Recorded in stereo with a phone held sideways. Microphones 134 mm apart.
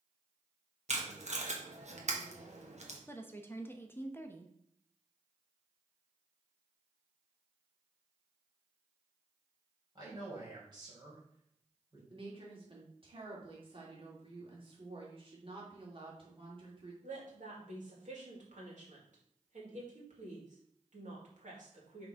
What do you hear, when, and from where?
0.9 s tape being pulled: 60° right (ahead or behind), 1.2 m
3.1 s a woman speaking: 15° left (ahead or behind), 0.8 m
9.9 s a man speaking: 30° right (ahead or behind), 3.5 m
12.1 s a woman speaking: 40° right (ahead or behind), 2.5 m
17.0 s a woman speaking: 65° right (ahead or behind), 2.5 m